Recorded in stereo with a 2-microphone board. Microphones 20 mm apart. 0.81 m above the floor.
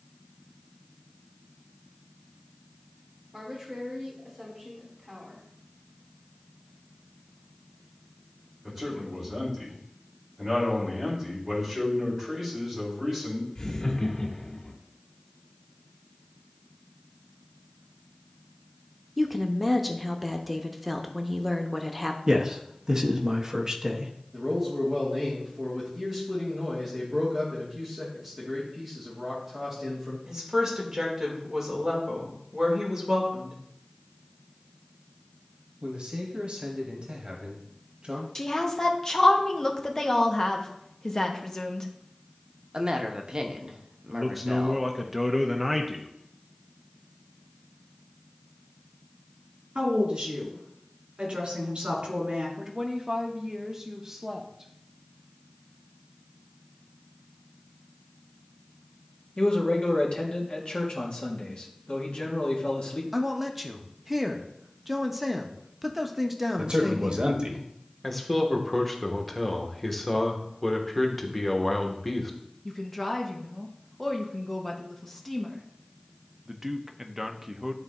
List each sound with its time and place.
3.3 s a woman speaking: 10° right (ahead or behind), 2.5 m
8.6 s a man speaking: 5° right (ahead or behind), 3 m
13.6 s laughter: 40° left (ahead or behind), 1.8 m
19.2 s a woman speaking: 5° right (ahead or behind), 0.8 m
22.3 s a man speaking: 30° right (ahead or behind), 0.9 m
24.3 s a man speaking: 15° right (ahead or behind), 1.7 m
30.3 s a woman speaking: 25° right (ahead or behind), 2.5 m
35.8 s a man speaking: 60° right (ahead or behind), 1.1 m
38.4 s a woman speaking: 30° left (ahead or behind), 0.9 m
42.7 s a woman speaking: 45° right (ahead or behind), 0.9 m
44.1 s a man speaking: 5° right (ahead or behind), 0.6 m
49.8 s a woman speaking: 60° right (ahead or behind), 3 m
52.6 s a woman speaking: 15° right (ahead or behind), 0.6 m
59.4 s a man speaking: 50° left (ahead or behind), 1.5 m
63.1 s a man speaking: 5° right (ahead or behind), 0.7 m
66.6 s a man speaking: 50° right (ahead or behind), 1.1 m
68.0 s a man speaking: 10° left (ahead or behind), 1.1 m
72.7 s a woman speaking: 10° left (ahead or behind), 1.0 m
76.5 s a man speaking: 20° right (ahead or behind), 0.7 m